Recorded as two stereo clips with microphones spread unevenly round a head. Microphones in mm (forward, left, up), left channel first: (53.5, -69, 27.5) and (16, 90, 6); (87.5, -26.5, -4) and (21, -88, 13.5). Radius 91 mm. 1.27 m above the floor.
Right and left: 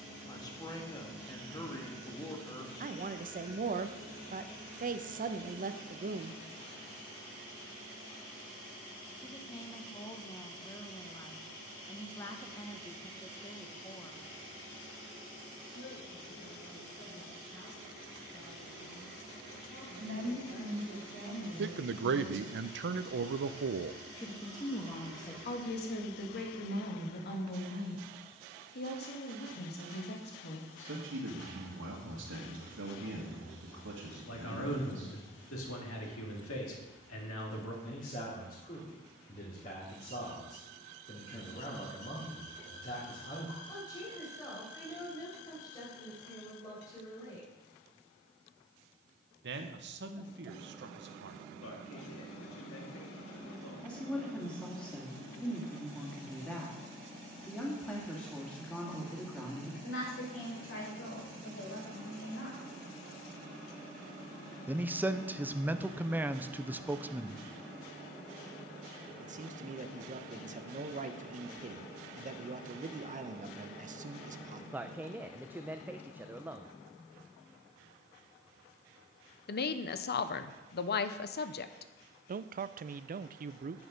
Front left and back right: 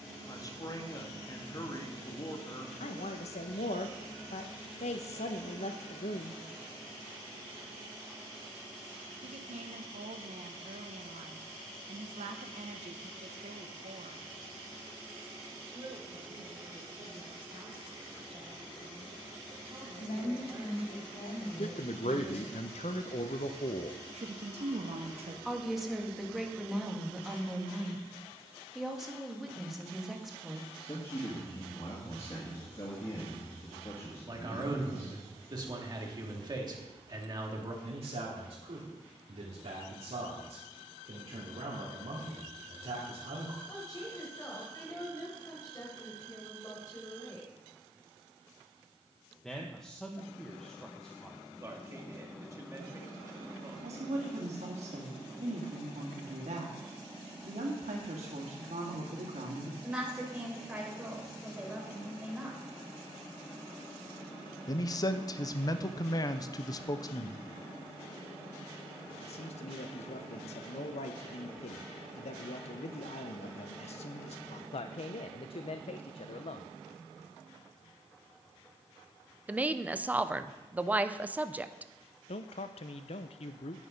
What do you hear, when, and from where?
0.2 s a man speaking: 5° right, 2 m
2.8 s a woman speaking: 60° left, 0.9 m
9.2 s a woman speaking: 150° right, 1.1 m
15.7 s a woman speaking: 75° right, 3 m
19.9 s a woman speaking: 85° left, 2.5 m
21.6 s a man speaking: 85° left, 0.6 m
24.1 s a woman speaking: 145° right, 1.2 m
25.4 s a woman speaking: 50° right, 2.5 m
30.8 s a man speaking: 105° left, 2.0 m
34.3 s a man speaking: 90° right, 3 m
37.8 s a man speaking: 130° right, 2.5 m
43.7 s a woman speaking: 10° right, 5.5 m
49.4 s a man speaking: 130° left, 1.1 m
51.6 s a man speaking: 80° right, 2 m
53.8 s a woman speaking: 160° right, 2.5 m
59.8 s a woman speaking: 60° right, 5.5 m
64.7 s a man speaking: 35° left, 0.7 m
69.2 s a man speaking: 55° left, 0.9 m
74.7 s a man speaking: 25° left, 0.6 m
79.5 s a woman speaking: 55° right, 0.8 m
82.3 s a man speaking: 65° left, 0.5 m